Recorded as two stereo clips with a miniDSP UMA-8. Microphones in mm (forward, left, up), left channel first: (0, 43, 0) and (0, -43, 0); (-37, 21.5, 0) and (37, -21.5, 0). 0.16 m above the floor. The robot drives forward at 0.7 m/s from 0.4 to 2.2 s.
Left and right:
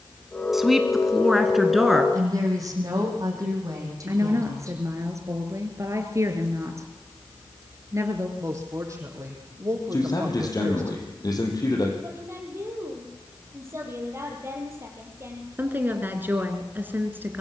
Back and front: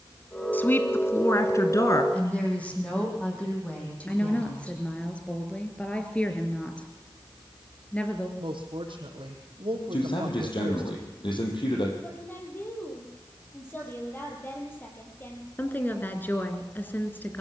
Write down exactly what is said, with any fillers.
Sweep the floor after dark. And there is no other way to I know go. not, said Miles boldly, but I fear him not. Nevertheless, most fortunately, Wolf was to savages generally, it is imputed that. What can I do? And Sylvia, without a bet in a second, standing. Something of that joy, a sense to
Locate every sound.
0.5 s a woman speaking: 175° right, 1.4 m
2.1 s a woman speaking: 135° right, 6.5 m
4.1 s a woman speaking: 140° right, 3 m
8.4 s a woman speaking: 35° right, 5 m
9.9 s a man speaking: 130° left, 5.5 m
12.0 s a woman speaking: 150° right, 5.5 m
15.6 s a woman speaking: 150° right, 2.5 m